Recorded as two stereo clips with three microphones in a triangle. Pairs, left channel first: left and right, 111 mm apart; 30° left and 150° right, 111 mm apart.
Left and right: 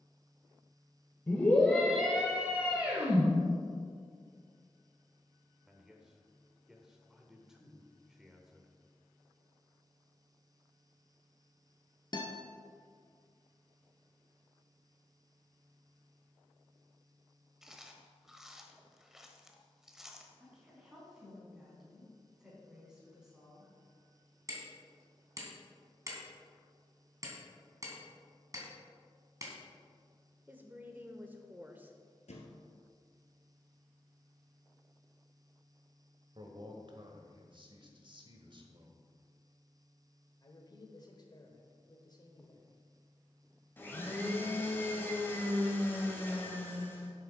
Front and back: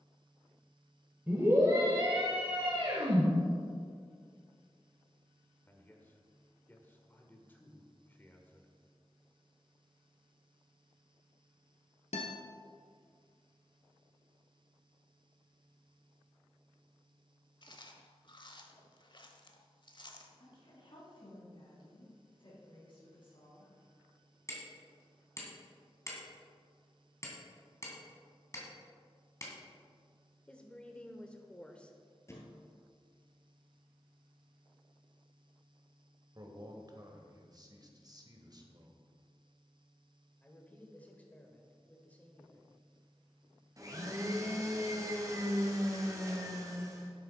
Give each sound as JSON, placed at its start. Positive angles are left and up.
{"t": 1.3, "sound": "a scream", "azimuth_deg": 150, "distance_m": 1.8}
{"t": 5.7, "sound": "a man speaking", "azimuth_deg": -10, "distance_m": 1.3}
{"t": 12.1, "sound": "a guitar", "azimuth_deg": 40, "distance_m": 1.5}
{"t": 17.6, "sound": "chewing", "azimuth_deg": -5, "distance_m": 1.0}
{"t": 20.4, "sound": "a woman speaking", "azimuth_deg": -5, "distance_m": 4.0}
{"t": 24.5, "sound": "hammering", "azimuth_deg": -30, "distance_m": 2.5}
{"t": 30.5, "sound": "a woman speaking", "azimuth_deg": -40, "distance_m": 1.0}
{"t": 32.3, "sound": "a thud", "azimuth_deg": 95, "distance_m": 1.7}
{"t": 36.4, "sound": "a man speaking", "azimuth_deg": -110, "distance_m": 1.6}
{"t": 40.4, "sound": "a man speaking", "azimuth_deg": 100, "distance_m": 1.5}
{"t": 43.8, "sound": "a blender", "azimuth_deg": 160, "distance_m": 1.7}